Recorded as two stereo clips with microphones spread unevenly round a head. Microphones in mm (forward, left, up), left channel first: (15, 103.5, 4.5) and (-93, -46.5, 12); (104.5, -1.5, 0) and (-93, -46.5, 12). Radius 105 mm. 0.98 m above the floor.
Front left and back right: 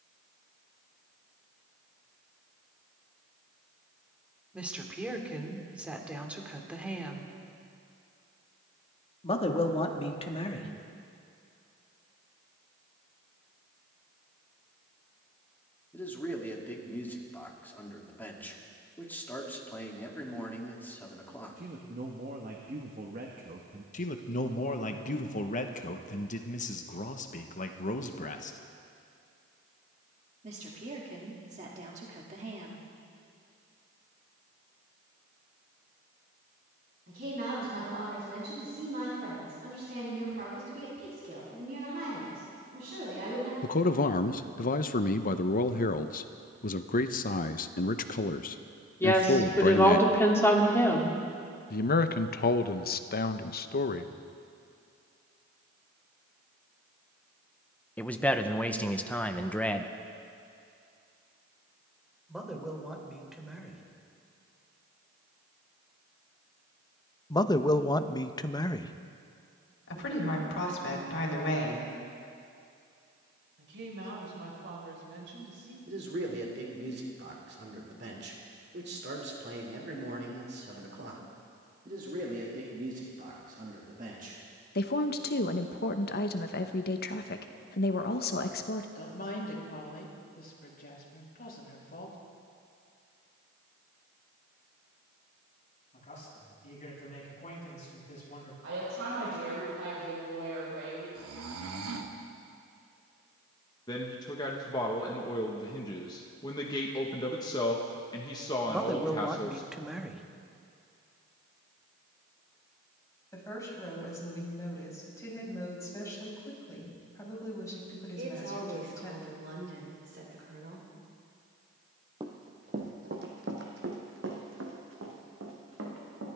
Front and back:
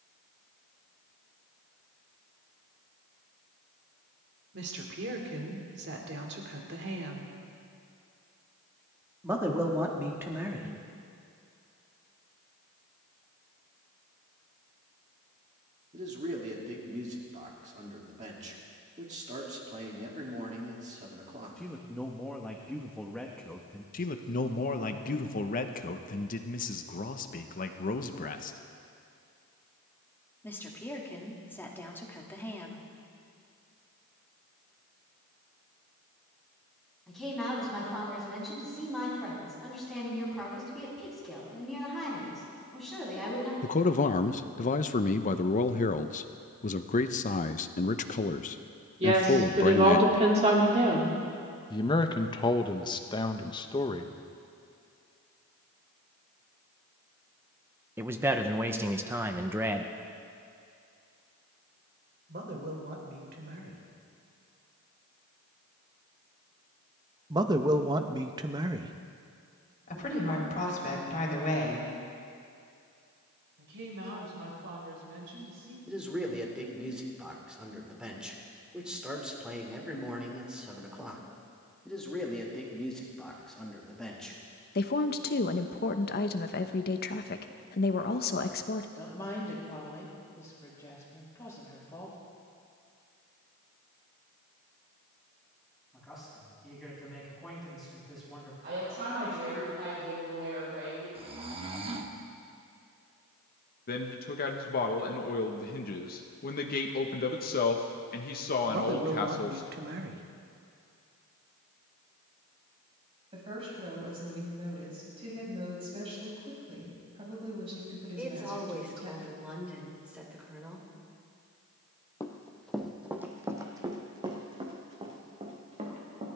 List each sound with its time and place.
4.5 s a woman speaking: 150° left, 2.5 m
9.2 s a man speaking: 115° left, 1.7 m
15.9 s a man speaking: 135° left, 2.5 m
21.6 s a man speaking: 70° right, 1.2 m
23.9 s a man speaking: 30° left, 1.0 m
30.4 s a woman speaking: 65° right, 2.5 m
37.1 s a woman speaking: 75° right, 8 m
43.6 s a man speaking: 45° left, 0.7 m
49.0 s a woman speaking: 130° left, 3 m
51.7 s a man speaking: 75° left, 0.8 m
58.0 s a man speaking: 120° left, 0.9 m
62.3 s a man speaking: 145° left, 3 m
67.3 s a man speaking: 120° left, 0.8 m
69.9 s a woman speaking: 70° left, 4 m
73.6 s a woman speaking: 140° right, 4.5 m
75.9 s a man speaking: 80° right, 2.5 m
81.8 s a man speaking: 75° right, 2 m
84.8 s a woman speaking: 40° left, 1.0 m
89.0 s a woman speaking: 90° left, 4.5 m
95.9 s a man speaking: 105° left, 7 m
98.6 s a woman speaking: 125° right, 5 m
101.2 s snoring: 105° right, 1.3 m
103.9 s a man speaking: 10° right, 1.2 m
108.7 s a man speaking: 150° left, 1.4 m
113.3 s a woman speaking: 130° left, 5.5 m
118.2 s a woman speaking: 85° right, 4 m
122.2 s running footsteps: 60° right, 1.4 m; by 126.3 s 110° right, 4.5 m